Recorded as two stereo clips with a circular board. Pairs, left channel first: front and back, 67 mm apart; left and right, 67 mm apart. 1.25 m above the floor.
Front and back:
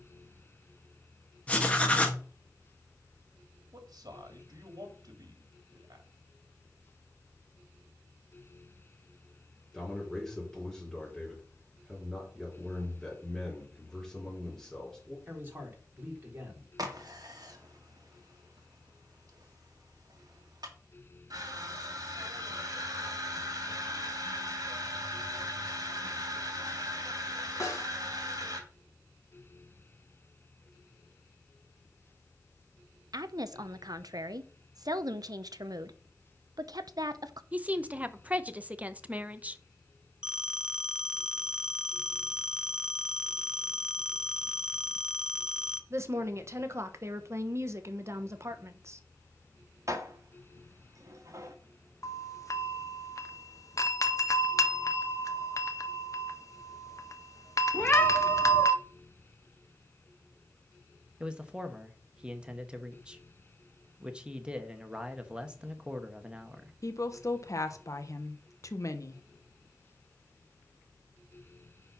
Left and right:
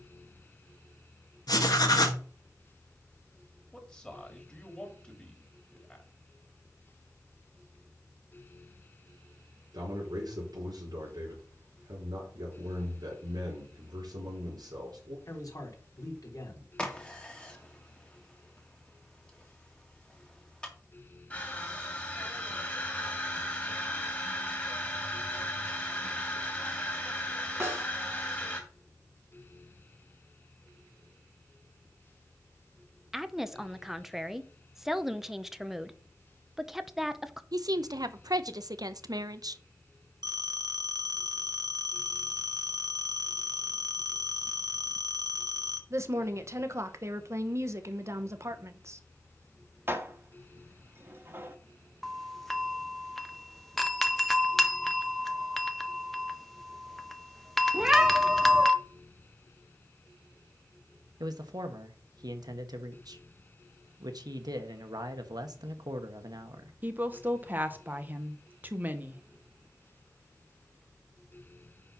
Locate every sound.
1.5 s writing: 70° left, 1.4 m
3.7 s a man speaking: 165° left, 2.5 m
9.7 s a man speaking: 85° right, 4 m
15.3 s a man speaking: 120° left, 3.5 m
16.8 s a crack: 165° left, 2 m
21.3 s crushing: 155° left, 3 m
27.6 s a snare drum: 35° right, 3.5 m
33.1 s a woman speaking: 175° right, 0.8 m
37.5 s a woman speaking: 110° right, 0.8 m
40.2 s a phone ringing: 105° right, 0.8 m
45.9 s a woman speaking: 135° right, 1.1 m
49.9 s dishes clattering: 145° right, 1.4 m
52.0 s a doorbell: 5° left, 0.9 m
57.7 s a cat meowing: 20° right, 0.9 m
61.2 s a man speaking: 105° right, 1.3 m
66.8 s a woman speaking: 30° right, 1.2 m